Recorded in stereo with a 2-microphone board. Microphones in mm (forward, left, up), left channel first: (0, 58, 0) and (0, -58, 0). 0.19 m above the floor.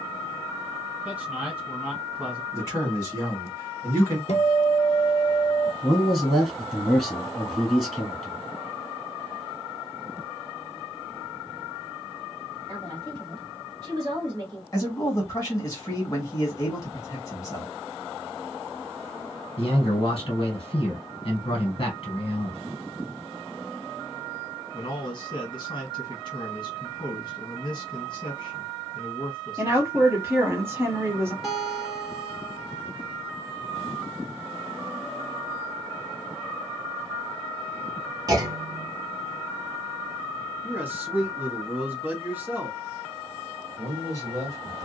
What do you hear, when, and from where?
1.1 s a man speaking: 10° right (ahead or behind), 1.5 m
2.5 s a man speaking: 30° left (ahead or behind), 1.5 m
4.3 s a guitar: 65° left (ahead or behind), 0.6 m
5.8 s a man speaking: 5° right (ahead or behind), 1.7 m
12.7 s a woman speaking: 35° right (ahead or behind), 1.6 m
14.7 s a man speaking: 30° left (ahead or behind), 1.6 m
19.6 s a man speaking: 50° left (ahead or behind), 1.6 m
24.7 s a man speaking: 40° left (ahead or behind), 2.0 m
29.6 s a woman speaking: 20° right (ahead or behind), 1.1 m
31.4 s a guitar: centre (ahead or behind), 1.3 m
38.3 s a clunk: 35° right (ahead or behind), 0.9 m
40.6 s a man speaking: 15° right (ahead or behind), 1.1 m
43.8 s a man speaking: 30° right (ahead or behind), 1.9 m